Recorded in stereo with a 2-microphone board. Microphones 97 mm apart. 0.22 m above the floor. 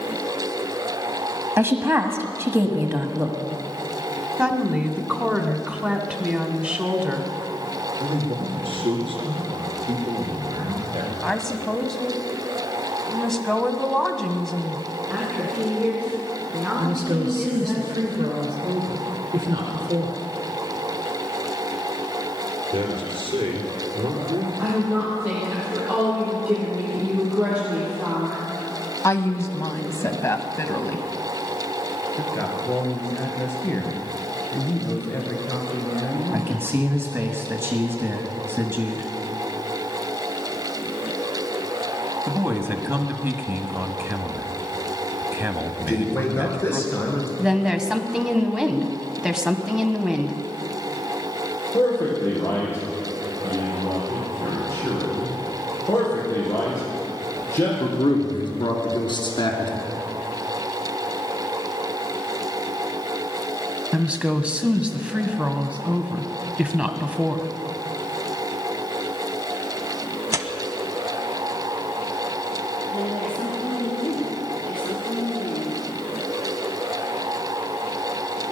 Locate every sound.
1.6 s a woman speaking: 25° right (ahead or behind), 1.3 m
4.4 s a woman speaking: 15° right (ahead or behind), 1.3 m
8.0 s a man speaking: 70° right (ahead or behind), 3.5 m
11.2 s a woman speaking: 5° left (ahead or behind), 1.2 m
15.1 s a woman speaking: 15° right (ahead or behind), 3 m
16.8 s a woman speaking: 55° right (ahead or behind), 2 m
22.7 s a man speaking: 70° right (ahead or behind), 4 m
24.6 s a woman speaking: 15° right (ahead or behind), 7.5 m
29.0 s a woman speaking: 30° left (ahead or behind), 1.0 m
32.2 s a man speaking: 25° left (ahead or behind), 3.5 m
36.3 s a man speaking: 25° right (ahead or behind), 1.2 m
42.3 s a man speaking: 25° right (ahead or behind), 1.2 m
45.8 s a man speaking: 25° left (ahead or behind), 4 m
47.4 s a woman speaking: 10° right (ahead or behind), 1.2 m
51.7 s a man speaking: 25° left (ahead or behind), 7.5 m
57.8 s a man speaking: 55° left (ahead or behind), 3 m
63.9 s a woman speaking: 15° right (ahead or behind), 1.3 m
70.3 s tearing paper: 35° right (ahead or behind), 0.8 m
72.9 s a woman speaking: 55° left (ahead or behind), 3.5 m